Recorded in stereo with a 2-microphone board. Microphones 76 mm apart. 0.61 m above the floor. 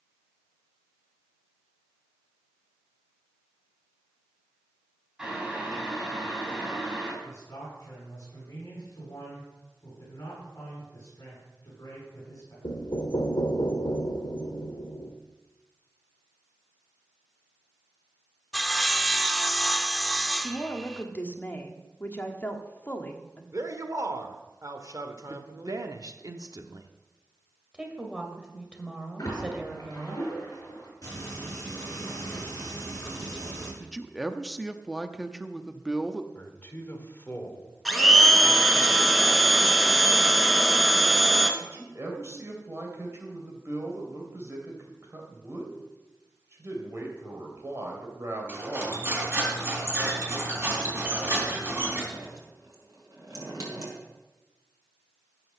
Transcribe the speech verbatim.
This doctrine was convenient to one who could not find the strength to break with his faith. He wore a look of dismay, which I felt fully. There you are! I'll shout it triumphantly. Vanished instantly. Take a walk with me tomorrow, said Arabella. Did you ever see a flycatcher with a bill that burned to the full? Did you ever see a flycatcher with a bill that looked as if it could cut wood? She didn't wait for a reply, but rattled on.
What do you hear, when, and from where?
5.2 s boiling: 10° right (ahead or behind), 5 m
7.2 s a man speaking: 40° left (ahead or behind), 6.5 m
12.6 s knocking: 70° left (ahead or behind), 1.1 m
18.5 s sawing: 10° left (ahead or behind), 0.9 m
20.4 s a woman speaking: 25° left (ahead or behind), 1.3 m
23.5 s a man speaking: 45° right (ahead or behind), 1.5 m
25.3 s a woman speaking: 50° right (ahead or behind), 0.9 m
27.7 s a woman speaking: 10° right (ahead or behind), 2 m
29.2 s a splash: 45° left (ahead or behind), 5.5 m
31.0 s frying: 40° left (ahead or behind), 6 m
33.8 s a man speaking: 5° right (ahead or behind), 0.7 m
36.4 s a man speaking: 30° left (ahead or behind), 1.9 m
37.9 s a blender: 5° right (ahead or behind), 1.4 m
41.6 s a man speaking: 35° right (ahead or behind), 3 m
48.5 s cutlery clinking: 30° right (ahead or behind), 3.5 m
52.1 s dripping: 45° right (ahead or behind), 5 m